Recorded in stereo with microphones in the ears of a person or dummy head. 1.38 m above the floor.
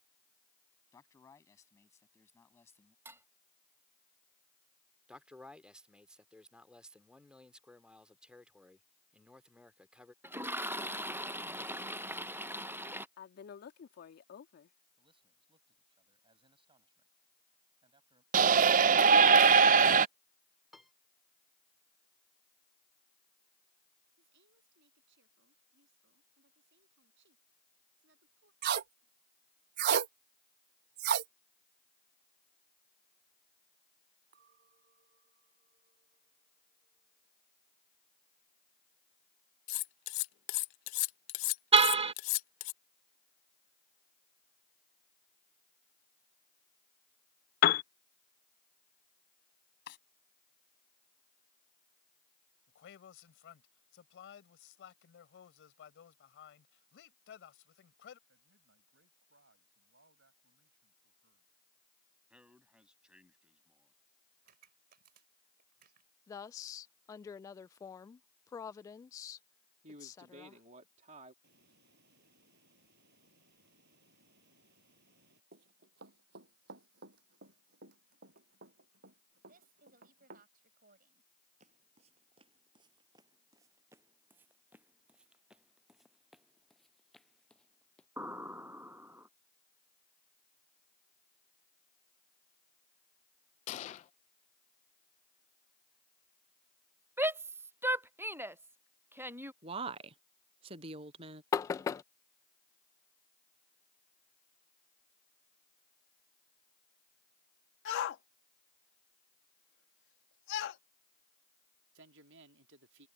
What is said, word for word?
Doctor Wright estimates that there's not less than Doctor Wright estimates that there's not less than one million square miles of territory in North America covered. I've been looking for you. Over. The listeners looked at each other as in astonishment, and after a his aim was to make it cheerful, useful, and at the same time cheap, so that the poor. Quavos in front, supplied with slack in their hoses by those behind, leaped at us with incredible... At midnight, great cries and loud acclamations were heard. Herod has changed his mind. Thus, under another form, Providence, he was debating what tie... This is a LibriVox recording. Can you— Why? Said the old man. Send your men into the field.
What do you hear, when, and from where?
0.9 s a man speaking: 25° left (ahead or behind); by 3.0 s 15° left (ahead or behind)
3.0 s dishes clattering: 10° right (ahead or behind)
5.1 s a man speaking: 5° right (ahead or behind)
10.2 s a toilet flushing: 15° right (ahead or behind)
13.2 s a woman speaking: 60° left (ahead or behind)
15.0 s a man speaking: 30° right (ahead or behind)
18.3 s a shout: 45° right (ahead or behind)
20.7 s a piano: centre (ahead or behind)
24.2 s a woman speaking: 70° right (ahead or behind)
28.6 s tape being pulled: 60° right (ahead or behind)
34.3 s a clink: 60° right (ahead or behind)
39.7 s cutlery clinking: 45° left (ahead or behind)
41.7 s a car horn: 35° right (ahead or behind)
47.6 s a piano: 55° left (ahead or behind)
49.9 s a drawer: 70° left (ahead or behind)
52.7 s a man speaking: 80° left
58.3 s a man speaking: 75° right (ahead or behind)
62.3 s a man speaking: 5° right (ahead or behind)
64.4 s a pop: 55° right (ahead or behind)
66.3 s a woman speaking: 20° left (ahead or behind)
69.8 s a man speaking: 40° right (ahead or behind)
71.4 s a hiss: 60° right (ahead or behind)
75.5 s running footsteps: 50° right (ahead or behind); by 80.4 s 55° right (ahead or behind)
79.5 s a woman speaking: 50° right (ahead or behind)
81.6 s footsteps: 40° right (ahead or behind); by 88.1 s 10° left (ahead or behind)
88.2 s an explosion: 10° right (ahead or behind)
93.7 s a gunshot: 45° left (ahead or behind)
97.2 s a shout: 15° right (ahead or behind)
99.6 s a woman speaking: 30° right (ahead or behind)
101.5 s knocking: 25° left (ahead or behind)
107.8 s a shout: 75° left (ahead or behind)
112.0 s a man speaking: 75° right (ahead or behind)